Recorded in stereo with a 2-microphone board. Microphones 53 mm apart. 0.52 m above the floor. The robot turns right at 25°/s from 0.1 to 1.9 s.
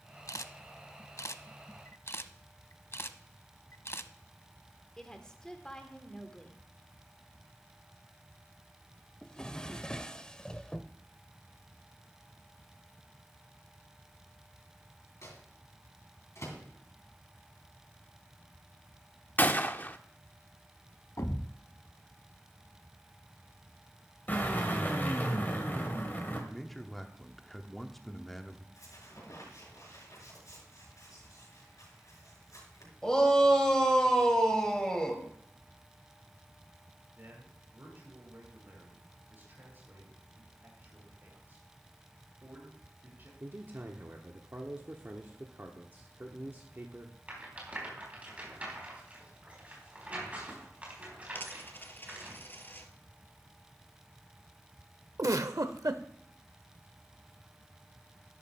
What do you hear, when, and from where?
0.3 s a camera shutter: 70° left (ahead or behind), 0.6 m; by 4.1 s 45° left (ahead or behind), 0.6 m
5.0 s a woman speaking: 15° left (ahead or behind), 1.7 m
9.2 s a drawer: 15° left (ahead or behind), 0.6 m
15.2 s a microwave: 60° left (ahead or behind), 3 m
19.4 s a gunshot: 35° left (ahead or behind), 0.7 m
21.2 s a thud: 55° left (ahead or behind), 0.6 m
24.3 s a drill: 35° left (ahead or behind), 2.5 m
26.5 s a man speaking: 5° left (ahead or behind), 0.9 m
28.8 s a squeak: 80° left, 5.5 m
33.0 s a shout: 15° left (ahead or behind), 2.5 m
37.1 s a man speaking: 35° right (ahead or behind), 6.5 m
43.4 s a man speaking: 35° right (ahead or behind), 1.1 m
47.3 s a rattle: 25° right (ahead or behind), 4 m
51.4 s a dropped coin: 35° left (ahead or behind), 1.5 m
55.2 s a giggle: 75° right (ahead or behind), 0.8 m